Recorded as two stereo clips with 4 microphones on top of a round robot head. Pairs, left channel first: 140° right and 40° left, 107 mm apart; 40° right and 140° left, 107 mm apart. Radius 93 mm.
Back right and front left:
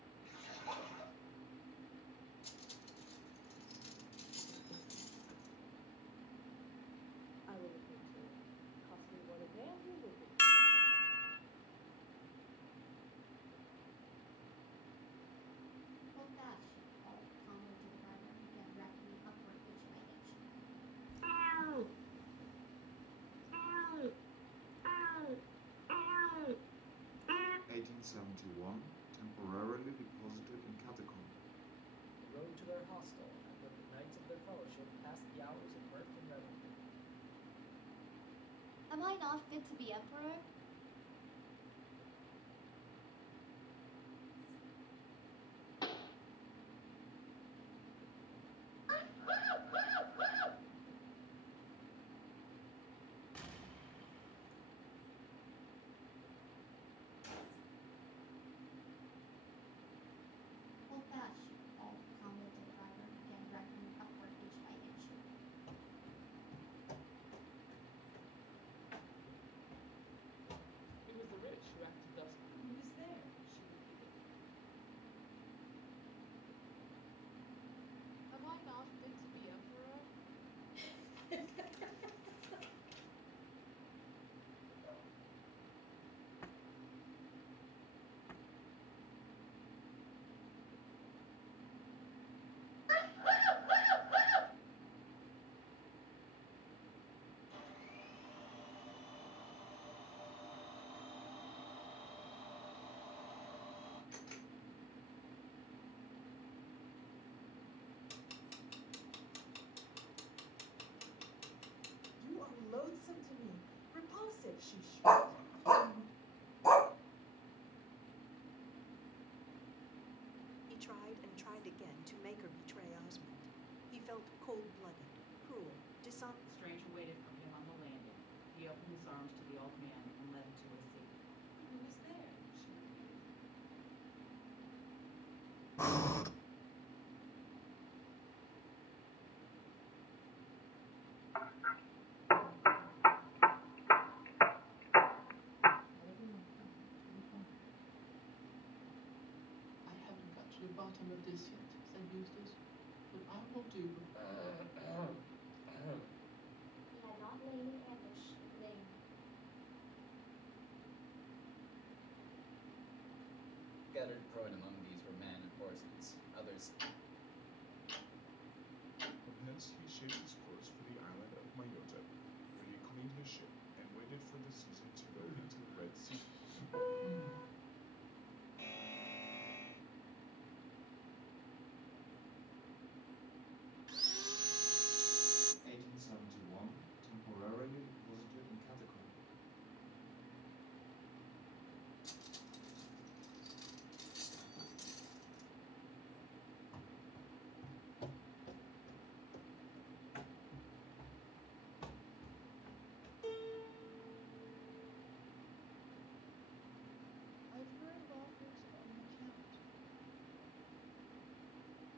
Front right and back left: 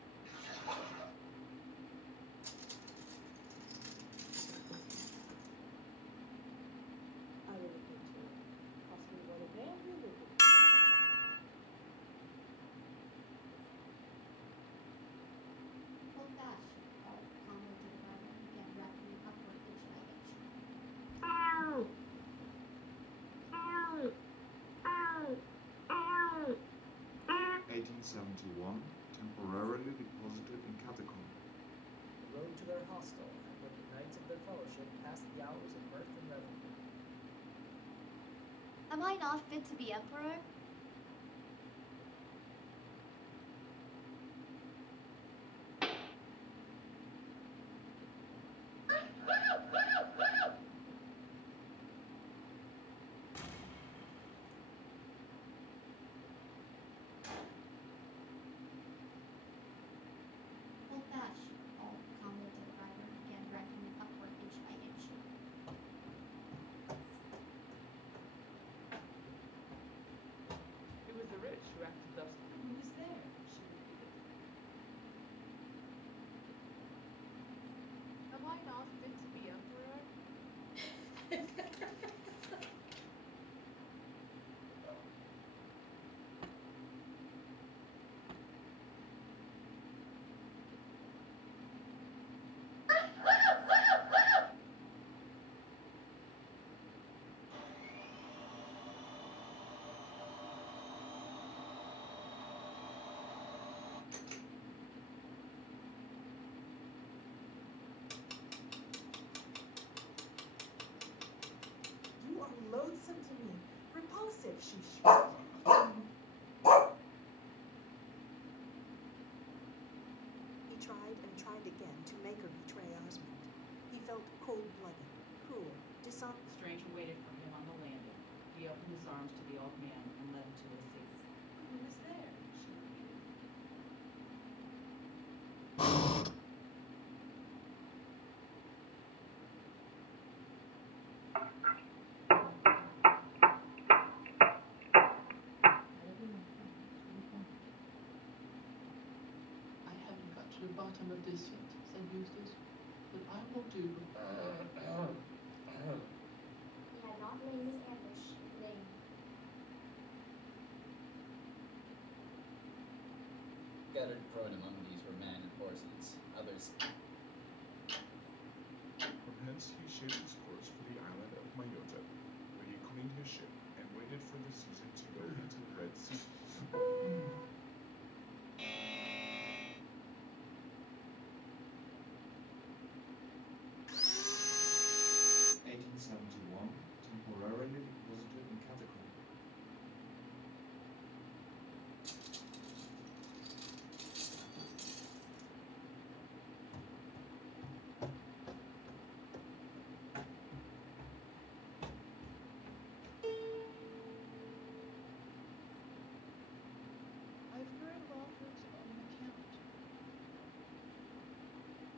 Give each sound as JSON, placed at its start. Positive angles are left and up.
{"t": 0.2, "sound": "a splash", "azimuth_deg": -170, "distance_m": 4.0}
{"t": 2.4, "sound": "cutlery clinking", "azimuth_deg": -150, "distance_m": 1.2}
{"t": 5.3, "sound": "a drawer", "azimuth_deg": -90, "distance_m": 2.0}
{"t": 7.5, "sound": "a woman speaking", "azimuth_deg": 150, "distance_m": 1.4}
{"t": 10.4, "sound": "a chime", "azimuth_deg": -85, "distance_m": 0.7}
{"t": 16.1, "sound": "a woman speaking", "azimuth_deg": -80, "distance_m": 2.5}
{"t": 21.1, "sound": "a cat meowing", "azimuth_deg": 40, "distance_m": 0.6}
{"t": 27.7, "sound": "a man speaking", "azimuth_deg": 10, "distance_m": 1.3}
{"t": 32.2, "sound": "a man speaking", "azimuth_deg": -170, "distance_m": 2.0}
{"t": 38.9, "sound": "a woman speaking", "azimuth_deg": 45, "distance_m": 1.1}
{"t": 45.8, "sound": "a pop", "azimuth_deg": -140, "distance_m": 0.7}
{"t": 48.9, "sound": "a scream", "azimuth_deg": 170, "distance_m": 5.0}
{"t": 53.4, "sound": "an explosion", "azimuth_deg": -75, "distance_m": 1.5}
{"t": 57.2, "sound": "a gunshot", "azimuth_deg": -145, "distance_m": 3.5}
{"t": 60.9, "sound": "a woman speaking", "azimuth_deg": 170, "distance_m": 4.0}
{"t": 65.7, "sound": "running footsteps", "azimuth_deg": -125, "distance_m": 0.5}
{"t": 71.1, "sound": "a woman speaking", "azimuth_deg": -150, "distance_m": 1.3}
{"t": 72.5, "sound": "a woman speaking", "azimuth_deg": -170, "distance_m": 5.0}
{"t": 78.3, "sound": "a woman speaking", "azimuth_deg": -100, "distance_m": 1.7}
{"t": 80.8, "sound": "a giggle", "azimuth_deg": -125, "distance_m": 3.0}
{"t": 84.8, "sound": "dripping", "azimuth_deg": 180, "distance_m": 5.5}
{"t": 86.4, "sound": "a drawer", "azimuth_deg": 155, "distance_m": 0.6}
{"t": 92.9, "sound": "a scream", "azimuth_deg": -170, "distance_m": 5.0}
{"t": 97.5, "sound": "a blender", "azimuth_deg": -175, "distance_m": 4.0}
{"t": 104.1, "sound": "a camera shutter", "azimuth_deg": 175, "distance_m": 3.5}
{"t": 108.1, "sound": "ticking", "azimuth_deg": -125, "distance_m": 3.0}
{"t": 112.2, "sound": "a woman speaking", "azimuth_deg": -95, "distance_m": 2.5}
{"t": 115.0, "sound": "a dog barking", "azimuth_deg": -75, "distance_m": 1.3}
{"t": 120.7, "sound": "a woman speaking", "azimuth_deg": -60, "distance_m": 1.0}
{"t": 126.4, "sound": "a woman speaking", "azimuth_deg": 180, "distance_m": 5.0}
{"t": 131.6, "sound": "a woman speaking", "azimuth_deg": -115, "distance_m": 2.5}
{"t": 135.8, "sound": "breathing", "azimuth_deg": -75, "distance_m": 0.6}
{"t": 141.3, "sound": "hammering", "azimuth_deg": 155, "distance_m": 0.5}
{"t": 145.9, "sound": "a woman speaking", "azimuth_deg": 170, "distance_m": 5.5}
{"t": 149.9, "sound": "a woman speaking", "azimuth_deg": -170, "distance_m": 3.5}
{"t": 154.2, "sound": "a cough", "azimuth_deg": -175, "distance_m": 2.0}
{"t": 156.9, "sound": "a woman speaking", "azimuth_deg": -95, "distance_m": 1.7}
{"t": 163.9, "sound": "a man speaking", "azimuth_deg": 165, "distance_m": 2.5}
{"t": 166.8, "sound": "ticking", "azimuth_deg": 175, "distance_m": 4.5}
{"t": 169.3, "sound": "a man speaking", "azimuth_deg": -105, "distance_m": 1.9}
{"t": 175.2, "sound": "crying", "azimuth_deg": -105, "distance_m": 1.2}
{"t": 176.7, "sound": "a piano", "azimuth_deg": -80, "distance_m": 2.0}
{"t": 178.6, "sound": "a buzzer", "azimuth_deg": -145, "distance_m": 0.5}
{"t": 183.9, "sound": "sawing", "azimuth_deg": 10, "distance_m": 0.7}
{"t": 185.6, "sound": "a man speaking", "azimuth_deg": 170, "distance_m": 3.5}
{"t": 192.0, "sound": "cutlery clinking", "azimuth_deg": 165, "distance_m": 1.6}
{"t": 196.7, "sound": "running footsteps", "azimuth_deg": -60, "distance_m": 1.0}
{"t": 203.2, "sound": "a piano", "azimuth_deg": 165, "distance_m": 2.0}
{"t": 207.5, "sound": "a woman speaking", "azimuth_deg": 40, "distance_m": 1.1}